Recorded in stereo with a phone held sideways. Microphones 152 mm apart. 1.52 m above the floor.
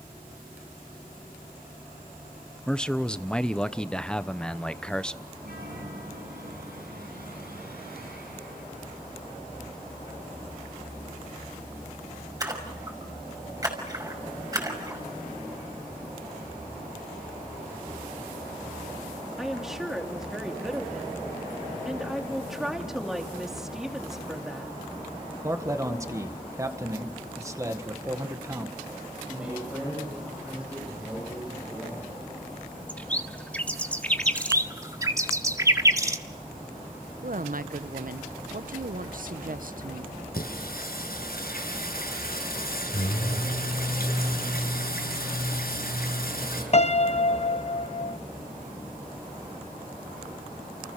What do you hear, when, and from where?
2.7 s a man speaking: 5° left (ahead or behind), 0.8 m
5.4 s a chime: 85° right, 9 m
12.4 s a splash: 25° right (ahead or behind), 5.5 m
19.4 s a woman speaking: 5° right (ahead or behind), 3 m
25.4 s a man speaking: 20° right (ahead or behind), 1.7 m
29.3 s a man speaking: 5° right (ahead or behind), 9 m
32.9 s a bird: 10° left (ahead or behind), 1.8 m
34.2 s a bird: 20° right (ahead or behind), 1.9 m
37.2 s a woman speaking: 65° right (ahead or behind), 0.8 m
40.3 s singing: 80° left, 8 m
46.7 s a piano: 45° left (ahead or behind), 0.6 m